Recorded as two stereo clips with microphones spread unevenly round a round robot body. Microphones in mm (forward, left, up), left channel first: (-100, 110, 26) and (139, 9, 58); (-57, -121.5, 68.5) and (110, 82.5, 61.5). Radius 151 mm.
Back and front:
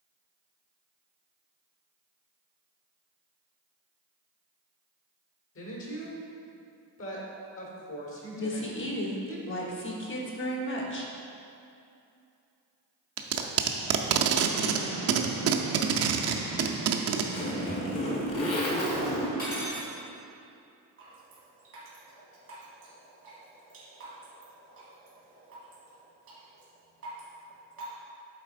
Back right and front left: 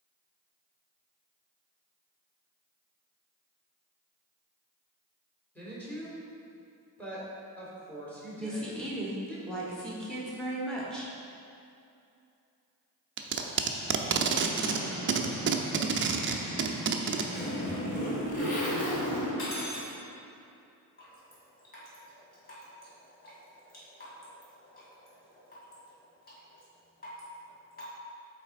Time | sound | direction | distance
5.5 | a woman speaking | 145° left | 1.6 m
8.4 | a woman speaking | 145° left | 1.2 m
13.2 | tape being pulled | 10° left | 0.6 m
17.3 | a zipper | 170° left | 1.1 m
19.4 | cutlery clinking | 145° right | 1.6 m
21.0 | dripping | 75° right | 2 m